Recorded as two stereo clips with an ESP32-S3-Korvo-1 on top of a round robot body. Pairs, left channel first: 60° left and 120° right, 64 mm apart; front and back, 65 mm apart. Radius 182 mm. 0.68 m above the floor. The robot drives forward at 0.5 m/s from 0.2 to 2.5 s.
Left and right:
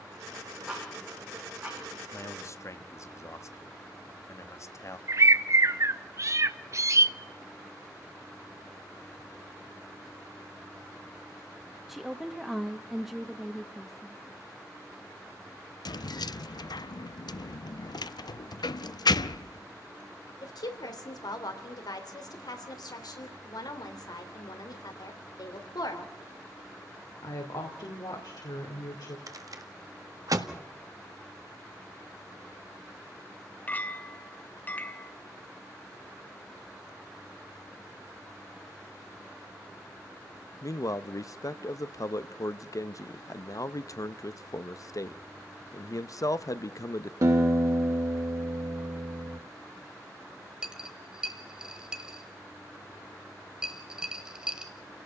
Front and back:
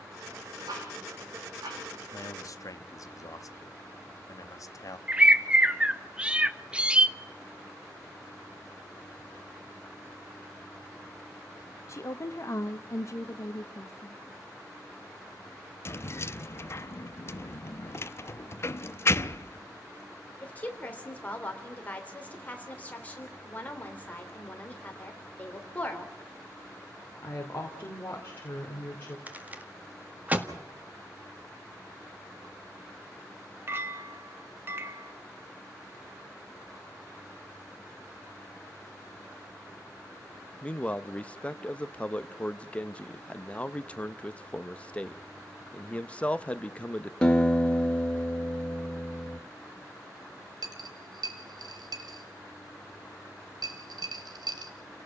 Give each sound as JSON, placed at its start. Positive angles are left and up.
{"t": 0.7, "sound": "ticking", "azimuth_deg": 160, "distance_m": 7.5}
{"t": 2.1, "sound": "a man speaking", "azimuth_deg": 20, "distance_m": 1.7}
{"t": 5.1, "sound": "a bird", "azimuth_deg": -110, "distance_m": 1.2}
{"t": 11.9, "sound": "a woman speaking", "azimuth_deg": -35, "distance_m": 1.3}
{"t": 15.8, "sound": "keys jangling", "azimuth_deg": 50, "distance_m": 0.5}
{"t": 20.4, "sound": "a woman speaking", "azimuth_deg": 70, "distance_m": 3.5}
{"t": 27.2, "sound": "a woman speaking", "azimuth_deg": 60, "distance_m": 2.5}
{"t": 29.3, "sound": "a rattle", "azimuth_deg": -115, "distance_m": 1.9}
{"t": 33.7, "sound": "a clink", "azimuth_deg": 125, "distance_m": 1.2}
{"t": 40.6, "sound": "a man speaking", "azimuth_deg": 70, "distance_m": 1.0}
{"t": 47.2, "sound": "a guitar", "azimuth_deg": -80, "distance_m": 2.5}
{"t": 50.6, "sound": "a dropped coin", "azimuth_deg": 160, "distance_m": 0.7}